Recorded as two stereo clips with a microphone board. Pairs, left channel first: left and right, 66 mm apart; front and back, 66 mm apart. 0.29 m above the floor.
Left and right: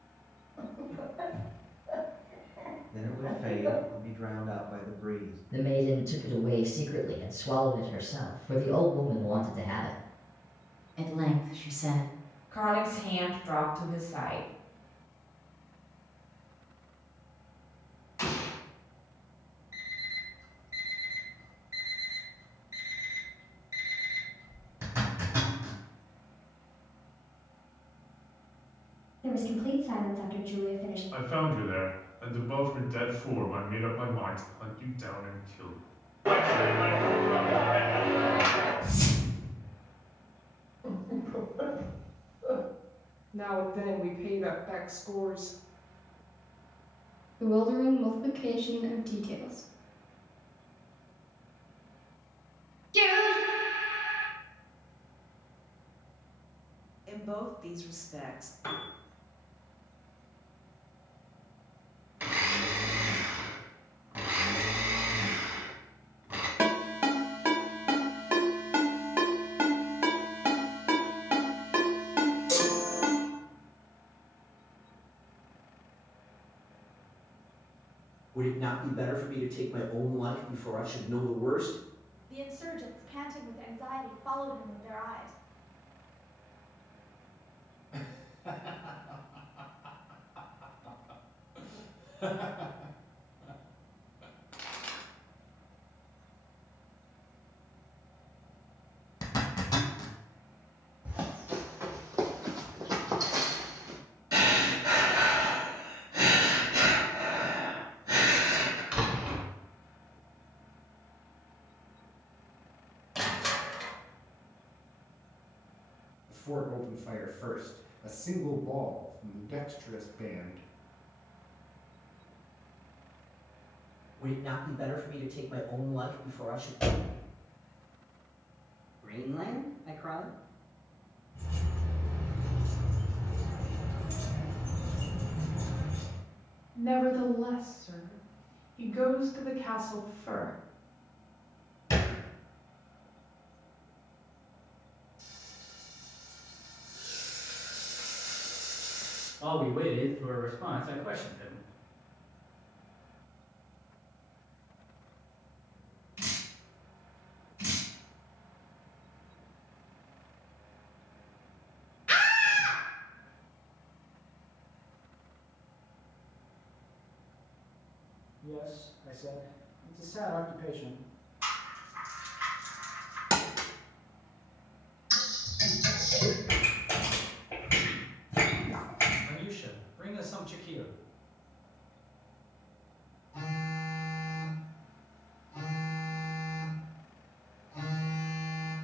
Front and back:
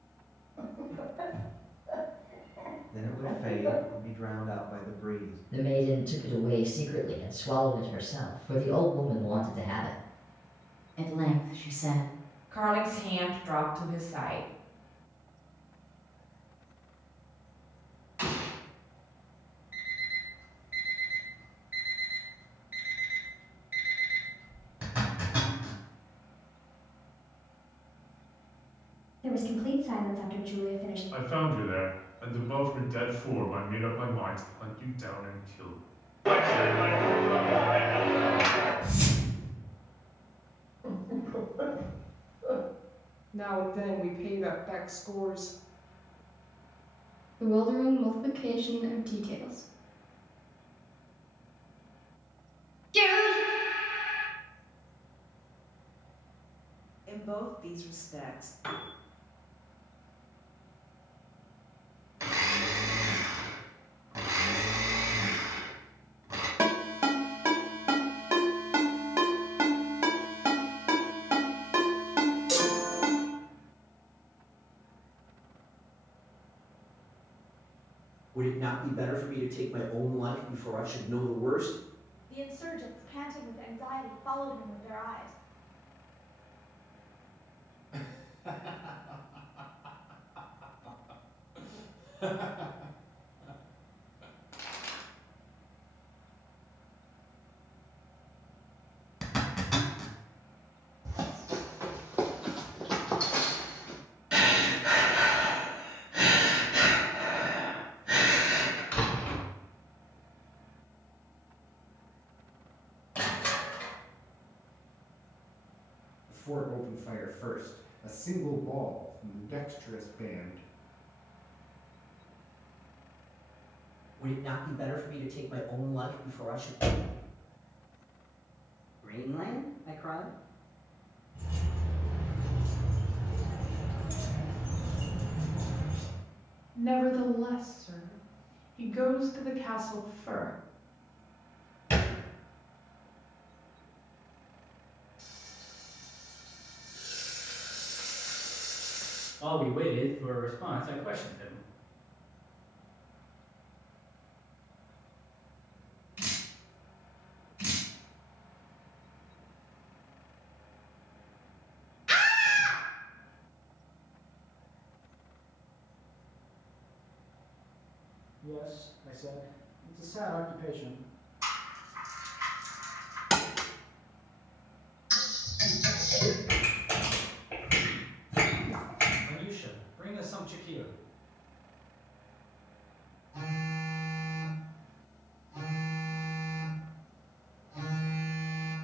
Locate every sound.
0.6 s laughter: straight behind, 1.7 m; by 3.9 s 35° right, 1.7 m
2.9 s a man speaking: 25° right, 1.2 m
5.5 s a man speaking: 55° left, 1.8 m
11.0 s a woman speaking: 20° right, 1.1 m
12.5 s a woman speaking: 120° left, 1.7 m
18.2 s an explosion: 125° left, 0.5 m
19.7 s an alarm clock: 115° right, 1.2 m
24.8 s a zipper: 120° right, 1.9 m
29.2 s a woman speaking: 80° left, 1.9 m
31.1 s a man speaking: 60° left, 1.1 m
36.2 s a clap: 90° right, 1.3 m
38.8 s a whoosh: 110° left, 1.3 m
40.8 s laughter: 170° left, 1.0 m
43.3 s a woman speaking: 85° right, 1.0 m
47.4 s a woman speaking: 150° left, 1.0 m
52.9 s singing: 90° right, 1.0 m
57.1 s a woman speaking: 20° right, 1.0 m
58.6 s a piano: 65° left, 0.7 m
62.2 s a blender: 145° right, 0.5 m
66.6 s a ringtone: 140° right, 0.6 m
72.5 s a chime: 95° left, 1.3 m
78.3 s a man speaking: 145° left, 1.6 m
82.3 s a woman speaking: 20° right, 0.9 m
87.9 s laughter: 80° left, 1.1 m
94.5 s a pop: 30° left, 0.7 m
99.2 s a zipper: 85° left, 0.6 m
101.0 s running footsteps: 155° right, 1.0 m; by 104.0 s 55° right, 1.1 m
104.3 s breathing: 105° right, 1.5 m
108.9 s a door slam: 35° right, 0.8 m
113.2 s crushing: straight ahead, 0.6 m
116.3 s a man speaking: 5° left, 1.4 m
124.2 s a man speaking: 70° right, 1.5 m
126.8 s a door slam: 20° left, 1.0 m
129.0 s a man speaking: 10° right, 1.0 m
131.3 s keys jangling: 125° left, 1.7 m
136.8 s a woman speaking: 75° left, 1.4 m
141.9 s a thud: 55° left, 1.5 m
145.2 s frying: 70° right, 1.3 m
149.4 s a man speaking: 75° right, 1.5 m
156.2 s dripping: 130° right, 1.8 m
162.1 s a scream: 75° left, 0.9 m
168.4 s a man speaking: 130° left, 1.9 m
171.4 s a rattle: 145° right, 1.2 m
173.3 s crumpling: 90° right, 0.6 m
175.1 s typing on a keyboard: 115° right, 1.8 m
176.5 s a pop: 60° left, 1.7 m
179.2 s a man speaking: 170° left, 1.0 m
183.3 s a phone buzzing: 140° left, 1.2 m